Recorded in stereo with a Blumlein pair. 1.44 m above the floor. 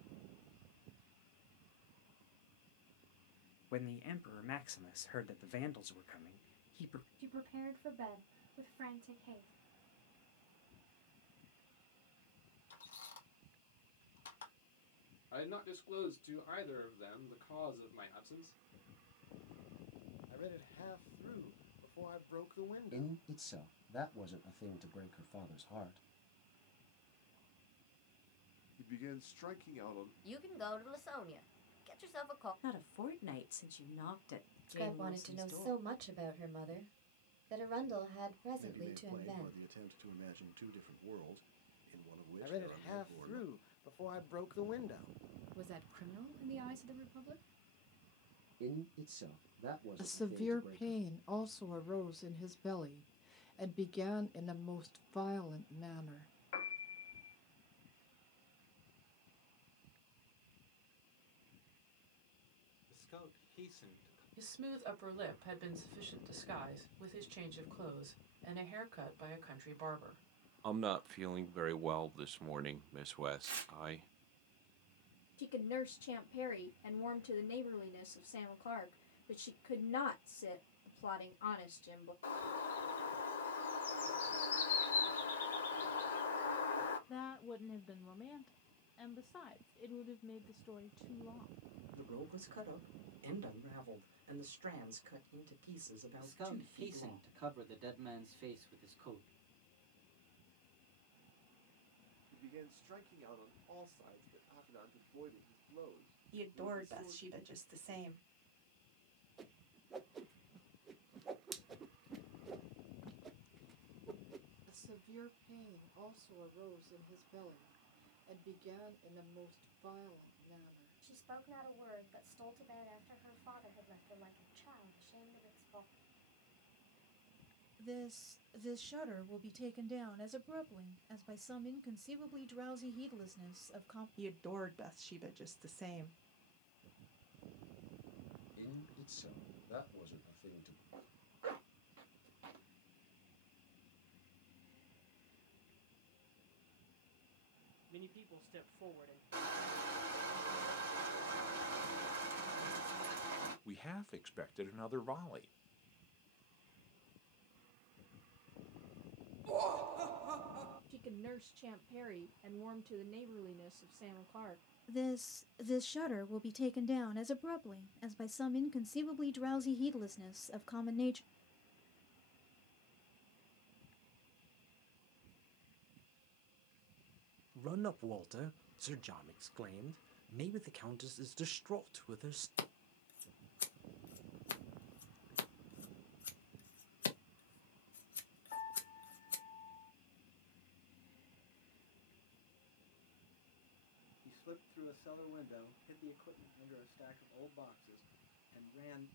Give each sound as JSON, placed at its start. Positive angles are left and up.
{"t": 3.7, "sound": "a man speaking", "azimuth_deg": 50, "distance_m": 0.8}
{"t": 7.2, "sound": "a woman speaking", "azimuth_deg": -55, "distance_m": 1.9}
{"t": 12.7, "sound": "a squeak", "azimuth_deg": 65, "distance_m": 1.1}
{"t": 15.3, "sound": "a man speaking", "azimuth_deg": 60, "distance_m": 1.2}
{"t": 20.3, "sound": "a man speaking", "azimuth_deg": 65, "distance_m": 0.6}
{"t": 22.9, "sound": "a man speaking", "azimuth_deg": 15, "distance_m": 1.3}
{"t": 28.8, "sound": "a man speaking", "azimuth_deg": 50, "distance_m": 0.9}
{"t": 30.2, "sound": "a woman speaking", "azimuth_deg": 20, "distance_m": 1.2}
{"t": 32.6, "sound": "a woman speaking", "azimuth_deg": 55, "distance_m": 0.9}
{"t": 34.7, "sound": "a woman speaking", "azimuth_deg": -45, "distance_m": 2.5}
{"t": 38.6, "sound": "a man speaking", "azimuth_deg": -65, "distance_m": 0.6}
{"t": 42.4, "sound": "a man speaking", "azimuth_deg": 45, "distance_m": 0.7}
{"t": 45.5, "sound": "a woman speaking", "azimuth_deg": -45, "distance_m": 1.1}
{"t": 48.6, "sound": "a man speaking", "azimuth_deg": -55, "distance_m": 1.0}
{"t": 50.0, "sound": "a woman speaking", "azimuth_deg": 10, "distance_m": 0.7}
{"t": 56.5, "sound": "a piano", "azimuth_deg": 50, "distance_m": 1.0}
{"t": 62.9, "sound": "a man speaking", "azimuth_deg": 45, "distance_m": 1.1}
{"t": 64.4, "sound": "a woman speaking", "azimuth_deg": -45, "distance_m": 2.0}
{"t": 70.6, "sound": "a man speaking", "azimuth_deg": -35, "distance_m": 0.6}
{"t": 73.4, "sound": "tearing paper", "azimuth_deg": -60, "distance_m": 2.0}
{"t": 75.4, "sound": "a woman speaking", "azimuth_deg": 65, "distance_m": 1.0}
{"t": 82.2, "sound": "a bird", "azimuth_deg": 65, "distance_m": 1.5}
{"t": 87.1, "sound": "a woman speaking", "azimuth_deg": 25, "distance_m": 0.7}
{"t": 91.9, "sound": "a man speaking", "azimuth_deg": -65, "distance_m": 2.0}
{"t": 96.2, "sound": "a man speaking", "azimuth_deg": -40, "distance_m": 2.5}
{"t": 102.3, "sound": "a man speaking", "azimuth_deg": -50, "distance_m": 1.6}
{"t": 106.3, "sound": "a woman speaking", "azimuth_deg": -50, "distance_m": 2.5}
{"t": 109.4, "sound": "a whoosh", "azimuth_deg": -20, "distance_m": 0.7}
{"t": 114.7, "sound": "a woman speaking", "azimuth_deg": -50, "distance_m": 1.7}
{"t": 121.0, "sound": "a woman speaking", "azimuth_deg": -40, "distance_m": 2.5}
{"t": 127.8, "sound": "a woman speaking", "azimuth_deg": -15, "distance_m": 1.4}
{"t": 134.2, "sound": "a woman speaking", "azimuth_deg": -15, "distance_m": 0.9}
{"t": 138.6, "sound": "a man speaking", "azimuth_deg": 60, "distance_m": 1.5}
{"t": 140.9, "sound": "a zipper", "azimuth_deg": -60, "distance_m": 1.9}
{"t": 147.9, "sound": "a man speaking", "azimuth_deg": -55, "distance_m": 1.0}
{"t": 149.3, "sound": "crushing", "azimuth_deg": -65, "distance_m": 2.5}
{"t": 153.7, "sound": "a man speaking", "azimuth_deg": 5, "distance_m": 0.7}
{"t": 159.5, "sound": "laughter", "azimuth_deg": -40, "distance_m": 1.4}
{"t": 160.9, "sound": "a woman speaking", "azimuth_deg": -35, "distance_m": 0.7}
{"t": 164.9, "sound": "a woman speaking", "azimuth_deg": 10, "distance_m": 0.8}
{"t": 177.6, "sound": "a man speaking", "azimuth_deg": -40, "distance_m": 0.6}
{"t": 182.6, "sound": "scissors", "azimuth_deg": 65, "distance_m": 0.7}
{"t": 188.5, "sound": "a piano", "azimuth_deg": 60, "distance_m": 1.1}
{"t": 194.2, "sound": "a man speaking", "azimuth_deg": 65, "distance_m": 1.1}